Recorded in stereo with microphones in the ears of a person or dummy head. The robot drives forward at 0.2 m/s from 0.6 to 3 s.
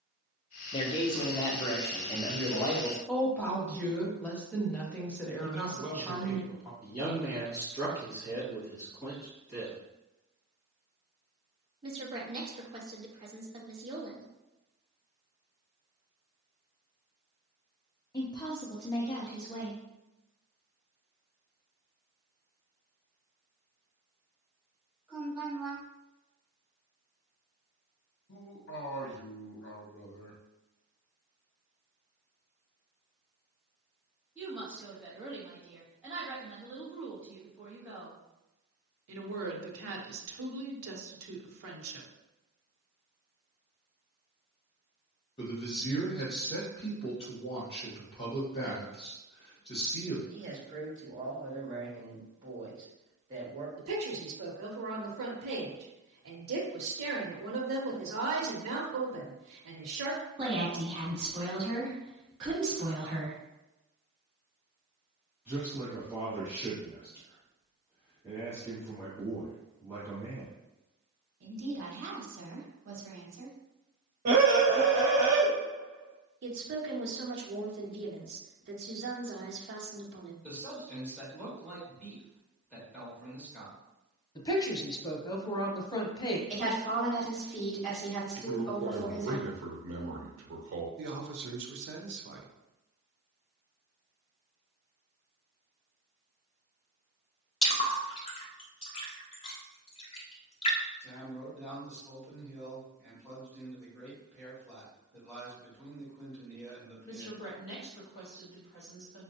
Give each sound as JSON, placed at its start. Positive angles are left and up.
{"t": 0.7, "sound": "a man speaking", "side_deg": 30, "distance_m": 0.5}
{"t": 3.1, "sound": "a woman speaking", "side_deg": 5, "distance_m": 0.9}
{"t": 5.4, "sound": "a man speaking", "side_deg": 0, "distance_m": 1.2}
{"t": 6.8, "sound": "a man speaking", "side_deg": 20, "distance_m": 1.9}
{"t": 11.8, "sound": "a woman speaking", "side_deg": -25, "distance_m": 0.8}
{"t": 18.1, "sound": "a woman speaking", "side_deg": 20, "distance_m": 0.5}
{"t": 25.1, "sound": "a woman speaking", "side_deg": -5, "distance_m": 1.5}
{"t": 28.3, "sound": "a man speaking", "side_deg": 55, "distance_m": 0.8}
{"t": 34.4, "sound": "a woman speaking", "side_deg": -5, "distance_m": 1.2}
{"t": 39.1, "sound": "a woman speaking", "side_deg": -80, "distance_m": 0.8}
{"t": 45.4, "sound": "a man speaking", "side_deg": 30, "distance_m": 1.2}
{"t": 50.3, "sound": "a man speaking", "side_deg": -25, "distance_m": 1.3}
{"t": 53.8, "sound": "a woman speaking", "side_deg": -75, "distance_m": 0.8}
{"t": 60.4, "sound": "a woman speaking", "side_deg": -30, "distance_m": 1.7}
{"t": 65.5, "sound": "a man speaking", "side_deg": -5, "distance_m": 1.4}
{"t": 71.4, "sound": "a woman speaking", "side_deg": -75, "distance_m": 1.1}
{"t": 74.2, "sound": "a scream", "side_deg": -45, "distance_m": 1.2}
{"t": 76.4, "sound": "a woman speaking", "side_deg": -60, "distance_m": 0.9}
{"t": 80.4, "sound": "a man speaking", "side_deg": 10, "distance_m": 1.7}
{"t": 84.3, "sound": "a woman speaking", "side_deg": 25, "distance_m": 0.6}
{"t": 86.5, "sound": "a woman speaking", "side_deg": 0, "distance_m": 1.9}
{"t": 88.3, "sound": "a man speaking", "side_deg": -70, "distance_m": 0.9}
{"t": 91.0, "sound": "a man speaking", "side_deg": -60, "distance_m": 0.7}
{"t": 97.6, "sound": "a splash", "side_deg": 35, "distance_m": 0.6}
{"t": 101.0, "sound": "a man speaking", "side_deg": 10, "distance_m": 1.9}
{"t": 107.0, "sound": "a woman speaking", "side_deg": 30, "distance_m": 1.2}